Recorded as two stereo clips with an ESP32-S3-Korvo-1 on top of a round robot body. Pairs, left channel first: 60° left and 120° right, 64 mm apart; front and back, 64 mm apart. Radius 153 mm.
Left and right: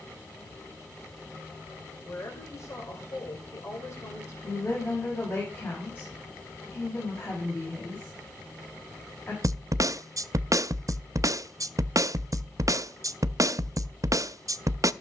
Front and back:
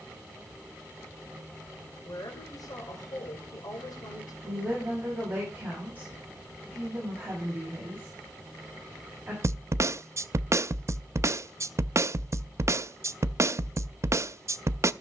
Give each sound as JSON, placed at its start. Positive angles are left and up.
{"t": 2.0, "sound": "a woman speaking", "azimuth_deg": 15, "distance_m": 2.5}
{"t": 4.4, "sound": "a woman speaking", "azimuth_deg": 115, "distance_m": 6.0}
{"t": 9.4, "sound": "a snare drum", "azimuth_deg": -145, "distance_m": 0.7}